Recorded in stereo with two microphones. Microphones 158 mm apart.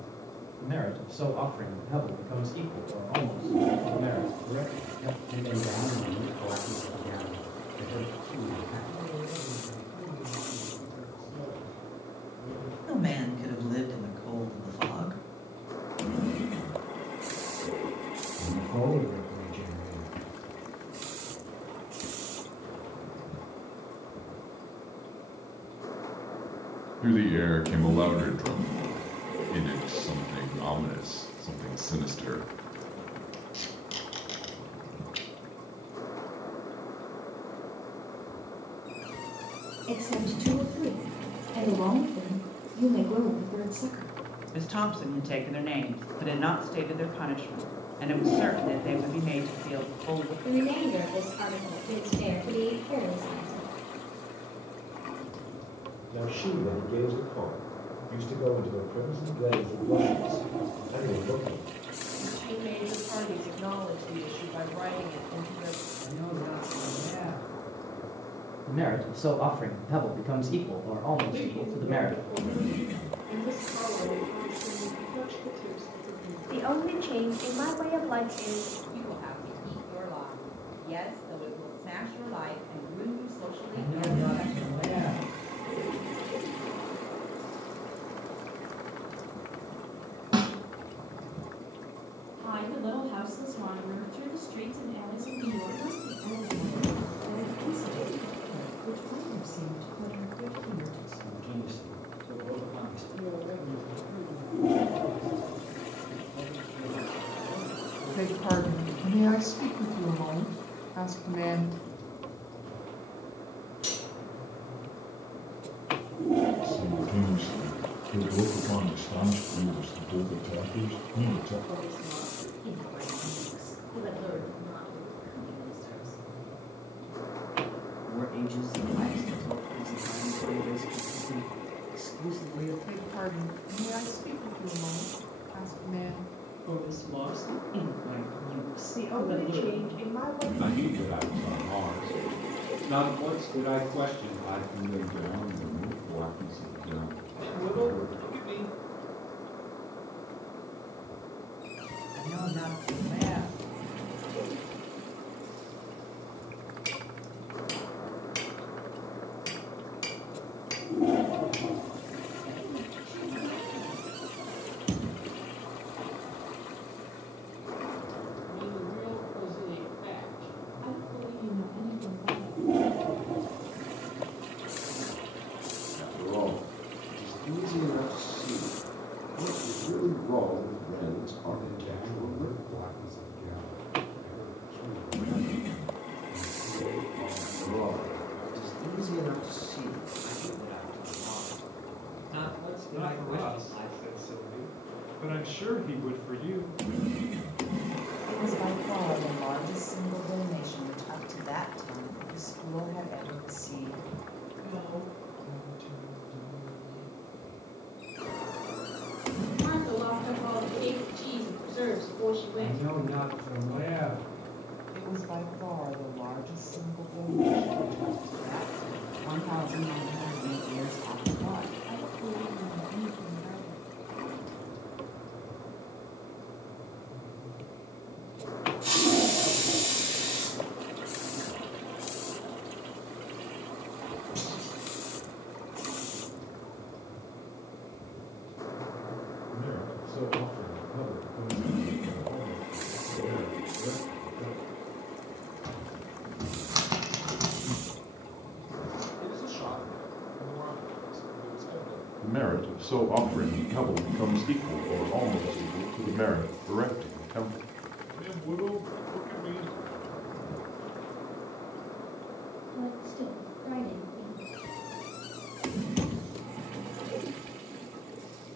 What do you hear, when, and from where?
0.6 s a man speaking: 5° left (ahead or behind), 1.7 m; by 5.3 s 55° right (ahead or behind), 2.5 m
5.3 s a man speaking: 25° left (ahead or behind), 1.5 m
8.9 s a man speaking: 50° right (ahead or behind), 3.5 m
12.9 s a man speaking: centre (ahead or behind), 1.4 m
18.4 s a man speaking: 35° right (ahead or behind), 1.5 m
20.1 s a drawer: 60° left (ahead or behind), 0.9 m
27.0 s a man speaking: 5° right (ahead or behind), 1.0 m
33.3 s tape being pulled: 40° left (ahead or behind), 0.9 m
39.9 s a woman speaking: 35° right (ahead or behind), 2 m
44.5 s a woman speaking: 5° left (ahead or behind), 1.0 m
50.4 s a woman speaking: 45° right (ahead or behind), 3 m
56.1 s a man speaking: 55° right (ahead or behind), 3 m
62.2 s a woman speaking: 10° right (ahead or behind), 1.4 m
66.0 s a man speaking: 30° right (ahead or behind), 2 m
68.7 s a man speaking: centre (ahead or behind), 1.2 m
71.3 s a woman speaking: 50° right (ahead or behind), 2.5 m
76.5 s a woman speaking: 10° right (ahead or behind), 1.0 m
78.9 s a woman speaking: 15° right (ahead or behind), 1.1 m
83.7 s a man speaking: 50° right (ahead or behind), 3.5 m
90.3 s a snare drum: 30° right (ahead or behind), 0.7 m
92.4 s a woman speaking: 35° right (ahead or behind), 1.3 m
95.7 s a woman speaking: 65° right (ahead or behind), 2.5 m
101.1 s a man speaking: 50° right (ahead or behind), 2.5 m
103.1 s a man speaking: 40° right (ahead or behind), 2.5 m
108.2 s a woman speaking: 20° left (ahead or behind), 1.1 m
113.8 s cutlery clinking: 40° right (ahead or behind), 1.9 m
116.6 s a man speaking: 50° left (ahead or behind), 1.6 m
121.7 s a woman speaking: 15° right (ahead or behind), 1.9 m
128.1 s a man speaking: 5° left (ahead or behind), 1.5 m
132.9 s a woman speaking: 15° left (ahead or behind), 1.0 m
136.7 s a woman speaking: 50° right (ahead or behind), 2.5 m
138.9 s a woman speaking: 25° left (ahead or behind), 1.1 m
140.6 s a man speaking: 40° right (ahead or behind), 3 m
144.7 s a man speaking: 35° left (ahead or behind), 1.9 m
147.3 s a man speaking: 40° right (ahead or behind), 1.8 m
152.1 s a man speaking: 10° left (ahead or behind), 1.7 m
156.8 s hammering: 30° left (ahead or behind), 1.6 m
162.4 s a woman speaking: 45° right (ahead or behind), 3 m
168.5 s a woman speaking: 35° left (ahead or behind), 1.9 m
170.8 s a woman speaking: 35° right (ahead or behind), 2.0 m
175.9 s a man speaking: 35° left (ahead or behind), 1.5 m
181.5 s a man speaking: 55° right (ahead or behind), 2.5 m
187.4 s a man speaking: 10° right (ahead or behind), 1.6 m
190.2 s a man speaking: 50° right (ahead or behind), 2 m
192.9 s a man speaking: 10° right (ahead or behind), 2 m
198.3 s a woman speaking: 20° left (ahead or behind), 1.2 m
204.6 s a woman speaking: 45° right (ahead or behind), 3.5 m
209.6 s a woman speaking: 30° left (ahead or behind), 2 m
212.6 s a man speaking: 45° right (ahead or behind), 3 m
214.9 s a woman speaking: 15° right (ahead or behind), 1.2 m
219.2 s a woman speaking: 15° right (ahead or behind), 1.1 m
221.9 s a woman speaking: 20° left (ahead or behind), 1.4 m
228.8 s a hiss: 45° right (ahead or behind), 3 m
234.3 s a clunk: 50° right (ahead or behind), 2 m
239.5 s a man speaking: 55° right (ahead or behind), 2.5 m
245.7 s a cupboard door: 25° right (ahead or behind), 0.7 m
249.2 s a man speaking: 25° right (ahead or behind), 1.4 m
252.2 s a man speaking: 5° right (ahead or behind), 0.9 m
258.1 s a man speaking: centre (ahead or behind), 1.3 m
262.7 s a woman speaking: 65° right (ahead or behind), 2.5 m